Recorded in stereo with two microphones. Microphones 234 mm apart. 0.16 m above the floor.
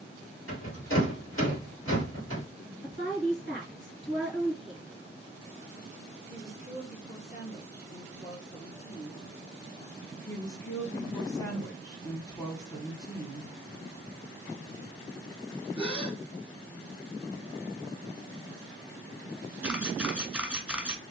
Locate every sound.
0.5 s a rattle: 60° left (ahead or behind), 2.5 m
2.8 s a woman speaking: 50° left (ahead or behind), 3 m
6.3 s a woman speaking: 40° left (ahead or behind), 2.5 m
10.3 s a woman speaking: 15° left (ahead or behind), 1.2 m
15.8 s a gasp: 25° right (ahead or behind), 1.2 m
19.6 s a camera shutter: 5° right (ahead or behind), 1.4 m